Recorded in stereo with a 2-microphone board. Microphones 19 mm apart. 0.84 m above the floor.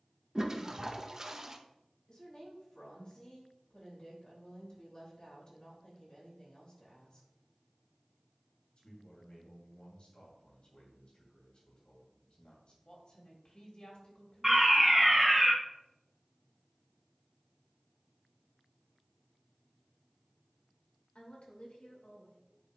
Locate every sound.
0.3 s a toilet flushing: 25° right (ahead or behind), 0.6 m
2.1 s a woman speaking: 45° left (ahead or behind), 3 m
8.8 s a man speaking: 70° left (ahead or behind), 2.5 m
12.8 s a woman speaking: 55° left (ahead or behind), 2.5 m
14.4 s a fire alarm: 10° right (ahead or behind), 1.6 m
21.1 s a woman speaking: 75° left (ahead or behind), 2.5 m